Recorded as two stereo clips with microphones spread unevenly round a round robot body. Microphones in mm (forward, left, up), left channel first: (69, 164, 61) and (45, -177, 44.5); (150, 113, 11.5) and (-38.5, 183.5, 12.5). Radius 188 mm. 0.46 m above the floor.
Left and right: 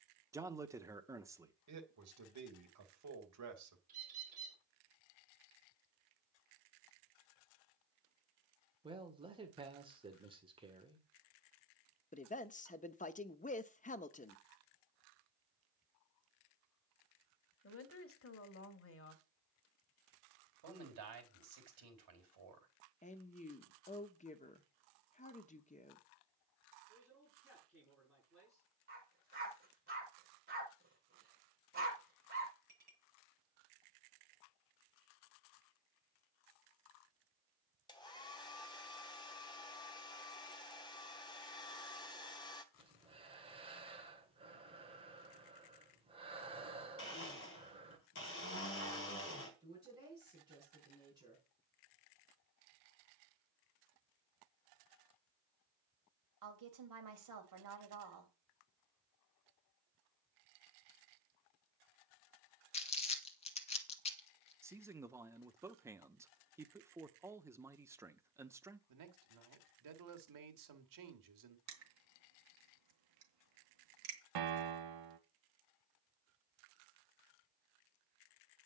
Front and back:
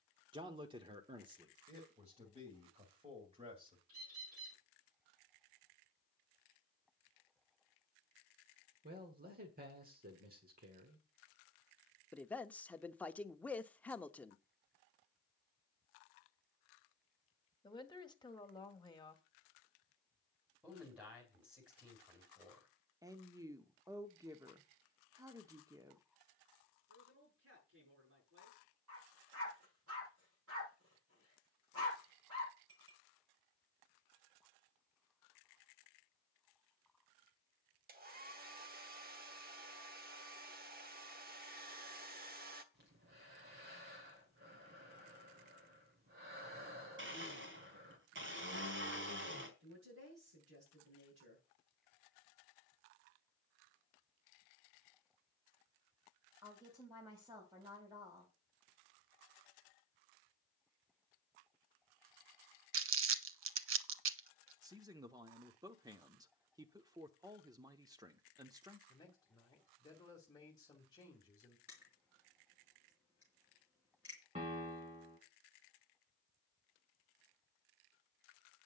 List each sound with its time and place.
0.3 s a man speaking: 160° right, 1.1 m
1.7 s a man speaking: 130° right, 2.5 m
3.9 s a bird: 165° right, 5 m
8.8 s a man speaking: 165° right, 1.6 m
12.1 s a man speaking: 50° left, 0.8 m
17.6 s a woman speaking: 45° left, 1.6 m
20.6 s a man speaking: 115° right, 3.5 m
23.0 s a woman speaking: 120° left, 1.1 m
26.9 s a man speaking: 175° left, 7.5 m
28.9 s a dog barking: 160° right, 6.5 m
32.7 s a clink: 165° right, 8 m
37.9 s a hair dryer: 160° left, 1.2 m
42.7 s breathing: 165° right, 2 m
47.0 s a blender: 145° left, 3.5 m
49.6 s a woman speaking: 175° right, 7 m
56.4 s a woman speaking: 120° right, 3 m
62.7 s crumpling: 160° left, 0.8 m
64.6 s a man speaking: 160° right, 0.7 m
68.9 s a man speaking: 95° right, 1.9 m
71.7 s crushing: 115° right, 3 m
74.3 s a piano: 125° right, 1.1 m